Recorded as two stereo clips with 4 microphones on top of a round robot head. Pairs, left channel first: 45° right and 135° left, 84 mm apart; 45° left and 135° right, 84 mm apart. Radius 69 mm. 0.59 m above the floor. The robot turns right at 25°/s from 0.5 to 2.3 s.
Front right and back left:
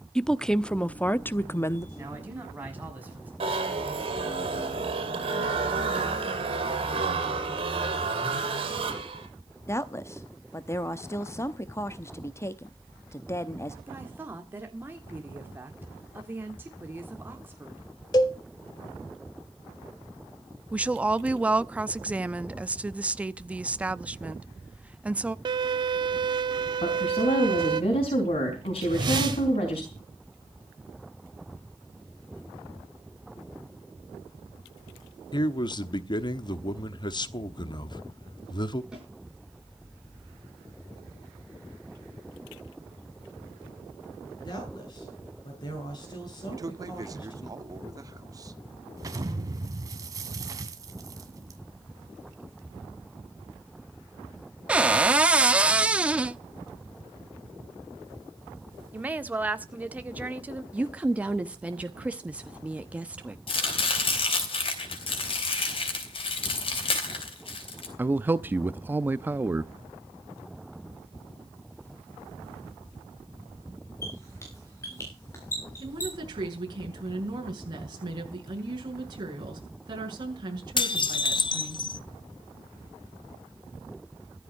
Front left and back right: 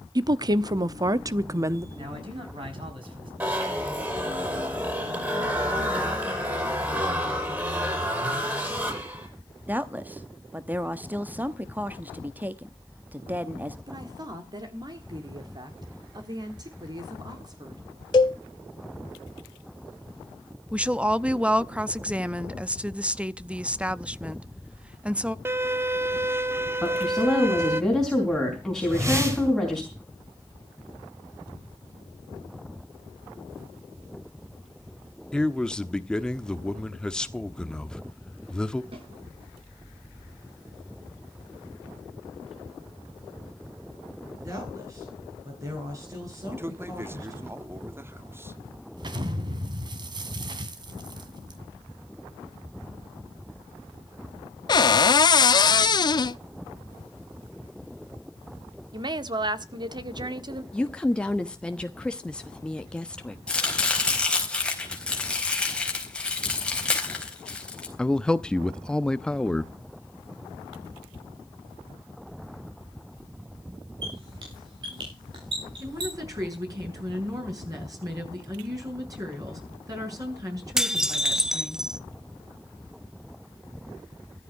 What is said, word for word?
People came from afar to recommend them. Now I do not write all this for... Doubtless, but there are still some precautions to be taken to deaden as... But I thought that it might be the effect of the antiquities of Oxford. We shall all be well cross-examined as to the state of the establishment, and so... But Priscilla was as good as her word, and she returned from the register. Here was the beginning the woman had spoken of. Little... Doubtless, but there are still some... I took my visitors all over the house. You may as well ask me to take a journey to the... You come down and spend your Christmas with me at Guestwick. I will help you with all my power. In one of the trees we came to an enormous nest made of the unusual materials that are sometimes chosen by that strain.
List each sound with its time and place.
0.1 s a woman speaking: 125° right, 0.8 m; by 1.9 s 90° right, 0.8 m
1.9 s a man speaking: 165° right, 6.5 m; by 3.3 s 155° right, 6.5 m
3.4 s a zipper: 155° left, 6 m
9.7 s a woman speaking: 80° right, 0.9 m
13.9 s a woman speaking: 160° right, 1.9 m
18.1 s a cowbell: 5° left, 0.6 m
20.7 s a woman speaking: 175° left, 0.7 m
25.4 s a violin: 165° left, 0.7 m
26.8 s a woman speaking: 45° right, 5 m
28.9 s a whoosh: 170° left, 3 m
35.3 s a man speaking: 35° right, 1.2 m
38.9 s a snare drum: 140° right, 9.5 m
44.5 s a woman speaking: 80° right, 8 m
46.5 s a man speaking: 170° left, 1.6 m
49.0 s an explosion: 175° right, 2 m
54.7 s a cupboard door: 60° left, 0.6 m
58.9 s a woman speaking: 155° right, 1.5 m
60.7 s a woman speaking: 100° left, 1.2 m
63.5 s chopping: 35° right, 4 m
68.0 s a man speaking: 110° left, 0.8 m
74.0 s a squeak: 105° right, 7.5 m
75.8 s a woman speaking: 175° left, 7 m
80.8 s dishes clattering: 55° right, 0.6 m